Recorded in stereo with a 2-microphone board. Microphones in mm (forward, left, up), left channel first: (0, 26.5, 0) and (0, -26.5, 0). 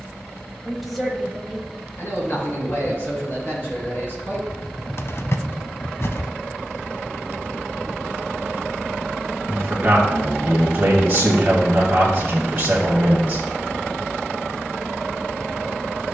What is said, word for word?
What dessert are you thinking? I know of nothing in the way of social adventure that is quite... I forgot. The inflated suit held enough oxygen for several minutes.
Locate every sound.
0.7 s a woman speaking: centre (ahead or behind), 1.1 m
2.0 s a man speaking: 40° left (ahead or behind), 3.5 m
4.5 s a cupboard door: 55° left (ahead or behind), 0.6 m
9.5 s a man speaking: 30° right (ahead or behind), 1.5 m